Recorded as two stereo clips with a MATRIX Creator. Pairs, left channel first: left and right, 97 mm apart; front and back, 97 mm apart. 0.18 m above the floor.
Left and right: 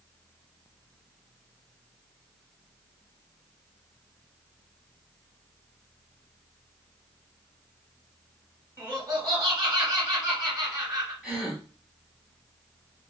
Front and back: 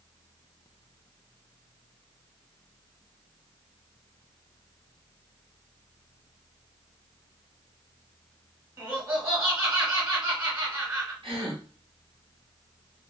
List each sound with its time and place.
8.8 s laughter: 130° right, 1.6 m
11.2 s a gasp: straight behind, 1.2 m